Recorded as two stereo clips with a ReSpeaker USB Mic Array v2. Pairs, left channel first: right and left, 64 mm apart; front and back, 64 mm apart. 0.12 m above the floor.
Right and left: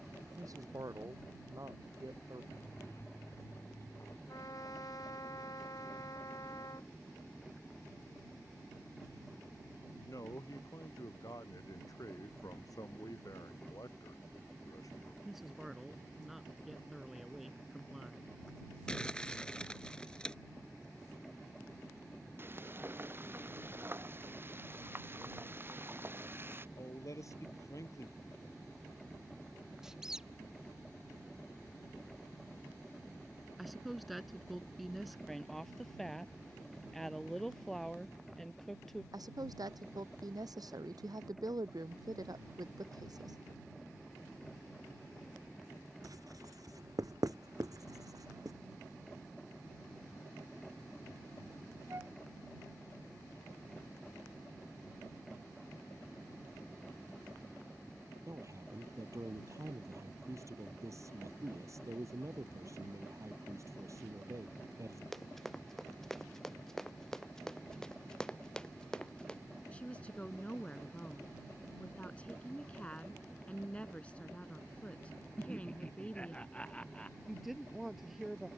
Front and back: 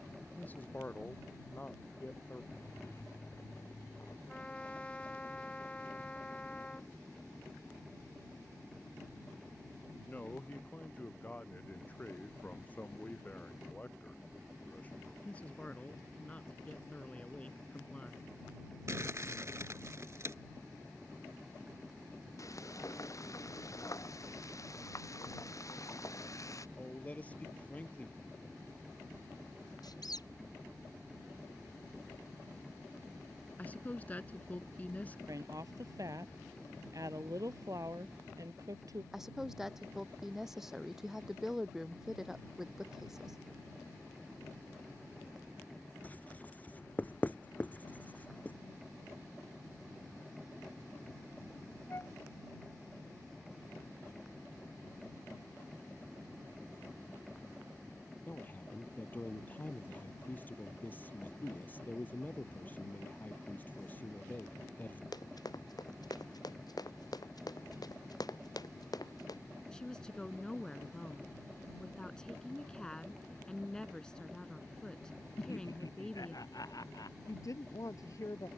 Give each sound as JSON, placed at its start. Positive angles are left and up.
{"t": 0.4, "sound": "a man speaking", "azimuth_deg": 65}
{"t": 2.5, "sound": "a zipper", "azimuth_deg": -45}
{"t": 4.3, "sound": "a trumpet", "azimuth_deg": -70}
{"t": 10.1, "sound": "a man speaking", "azimuth_deg": -65}
{"t": 15.2, "sound": "a man speaking", "azimuth_deg": 10}
{"t": 18.9, "sound": "crumpling", "azimuth_deg": -165}
{"t": 22.4, "sound": "frying", "azimuth_deg": 35}
{"t": 26.8, "sound": "a man speaking", "azimuth_deg": -65}
{"t": 29.8, "sound": "a squeak", "azimuth_deg": 10}
{"t": 33.6, "sound": "a woman speaking", "azimuth_deg": 0}
{"t": 35.3, "sound": "a woman speaking", "azimuth_deg": -175}
{"t": 39.1, "sound": "a woman speaking", "azimuth_deg": 95}
{"t": 46.0, "sound": "writing", "azimuth_deg": 65}
{"t": 51.9, "sound": "a flute", "azimuth_deg": 45}
{"t": 58.3, "sound": "a man speaking", "azimuth_deg": 60}
{"t": 65.1, "sound": "running footsteps", "azimuth_deg": -5}
{"t": 69.7, "sound": "a woman speaking", "azimuth_deg": -60}
{"t": 75.4, "sound": "laughter", "azimuth_deg": -20}
{"t": 77.3, "sound": "a woman speaking", "azimuth_deg": 5}